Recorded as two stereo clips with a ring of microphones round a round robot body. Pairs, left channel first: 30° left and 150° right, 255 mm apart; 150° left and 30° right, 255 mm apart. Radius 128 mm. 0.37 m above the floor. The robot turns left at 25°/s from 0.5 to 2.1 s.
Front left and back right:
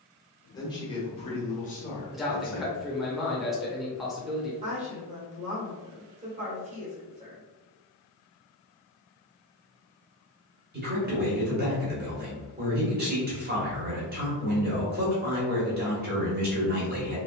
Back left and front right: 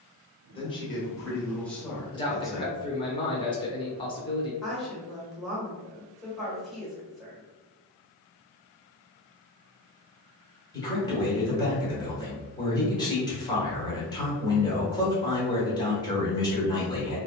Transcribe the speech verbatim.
Then she gave a pretty little start, Doubt that saying, crept through my mind as to any possibility. I should have left longer, so far as he is concerned. He crept away to the back of the building, where he could see to fire at a top window close by where the doctor and Mister Knightley had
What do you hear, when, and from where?
0.6 s a man speaking: 95° left, 1.3 m; by 2.7 s 60° left, 1.3 m
2.1 s a man speaking: 125° left, 0.8 m
4.6 s a woman speaking: 120° right, 1.4 m
10.7 s a man speaking: 145° right, 1.5 m